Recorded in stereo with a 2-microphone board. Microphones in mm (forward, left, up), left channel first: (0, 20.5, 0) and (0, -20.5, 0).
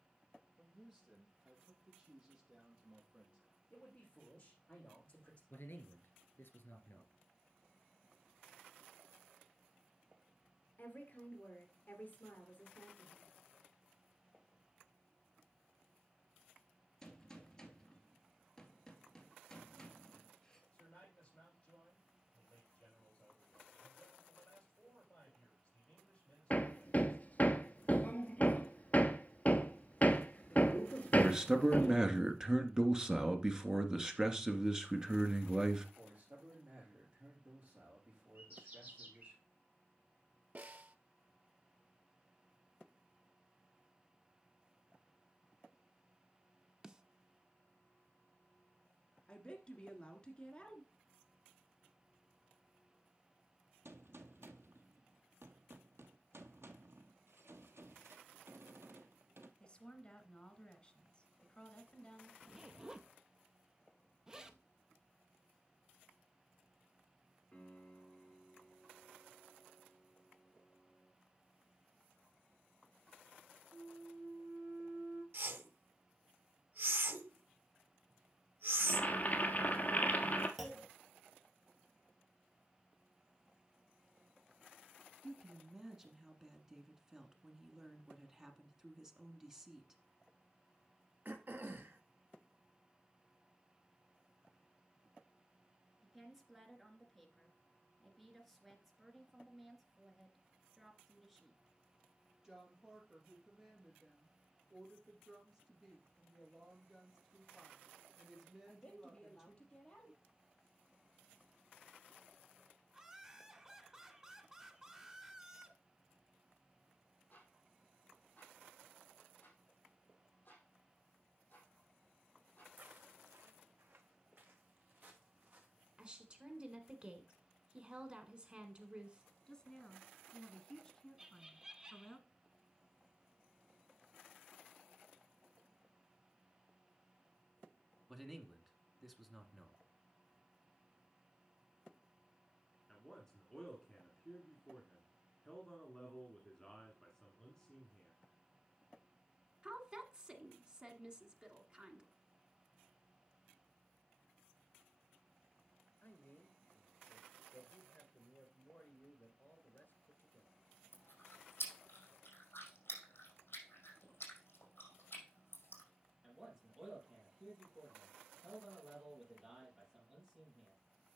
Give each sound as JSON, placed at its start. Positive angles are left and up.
{"t": 0.6, "sound": "a man speaking", "side_deg": -15, "distance_m": 4.5}
{"t": 3.7, "sound": "a man speaking", "side_deg": 25, "distance_m": 7.0}
{"t": 5.5, "sound": "a man speaking", "side_deg": 55, "distance_m": 2.5}
{"t": 10.8, "sound": "a woman speaking", "side_deg": 40, "distance_m": 2.5}
{"t": 17.0, "sound": "a gunshot", "side_deg": 15, "distance_m": 2.0}
{"t": 20.7, "sound": "a man speaking", "side_deg": 30, "distance_m": 7.5}
{"t": 26.5, "sound": "hammering", "side_deg": 40, "distance_m": 0.8}
{"t": 31.1, "sound": "a man speaking", "side_deg": -20, "distance_m": 1.6}
{"t": 36.0, "sound": "a man speaking", "side_deg": -40, "distance_m": 6.0}
{"t": 38.4, "sound": "a bird", "side_deg": -55, "distance_m": 3.0}
{"t": 40.5, "sound": "a snare drum", "side_deg": -45, "distance_m": 0.6}
{"t": 46.8, "sound": "a snare drum", "side_deg": -20, "distance_m": 0.7}
{"t": 49.3, "sound": "a woman speaking", "side_deg": 25, "distance_m": 1.5}
{"t": 53.9, "sound": "a gunshot", "side_deg": -75, "distance_m": 0.9}
{"t": 59.6, "sound": "a woman speaking", "side_deg": 20, "distance_m": 1.6}
{"t": 62.4, "sound": "a zipper", "side_deg": -15, "distance_m": 0.8}
{"t": 67.5, "sound": "a piano", "side_deg": 25, "distance_m": 2.0}
{"t": 73.7, "sound": "a flute", "side_deg": -70, "distance_m": 2.0}
{"t": 75.3, "sound": "a whoosh", "side_deg": -60, "distance_m": 0.7}
{"t": 78.8, "sound": "boiling", "side_deg": 35, "distance_m": 1.3}
{"t": 80.6, "sound": "a clunk", "side_deg": -5, "distance_m": 2.0}
{"t": 85.2, "sound": "a woman speaking", "side_deg": -15, "distance_m": 1.5}
{"t": 91.2, "sound": "throat clearing", "side_deg": -50, "distance_m": 1.2}
{"t": 96.0, "sound": "a woman speaking", "side_deg": -5, "distance_m": 2.5}
{"t": 102.4, "sound": "a woman speaking", "side_deg": -15, "distance_m": 3.5}
{"t": 108.7, "sound": "a woman speaking", "side_deg": 20, "distance_m": 3.5}
{"t": 112.9, "sound": "laughter", "side_deg": -20, "distance_m": 1.7}
{"t": 117.3, "sound": "ticking", "side_deg": 40, "distance_m": 4.0}
{"t": 122.8, "sound": "footsteps", "side_deg": -50, "distance_m": 1.0}
{"t": 126.0, "sound": "a woman speaking", "side_deg": -25, "distance_m": 1.1}
{"t": 129.5, "sound": "a woman speaking", "side_deg": 15, "distance_m": 1.3}
{"t": 131.2, "sound": "laughter", "side_deg": -20, "distance_m": 1.3}
{"t": 138.1, "sound": "a man speaking", "side_deg": -5, "distance_m": 1.5}
{"t": 142.9, "sound": "a man speaking", "side_deg": 15, "distance_m": 1.6}
{"t": 149.6, "sound": "a woman speaking", "side_deg": -25, "distance_m": 1.4}
{"t": 156.0, "sound": "a man speaking", "side_deg": 45, "distance_m": 1.8}
{"t": 160.9, "sound": "chewing", "side_deg": 60, "distance_m": 5.5}
{"t": 166.2, "sound": "a man speaking", "side_deg": -15, "distance_m": 5.0}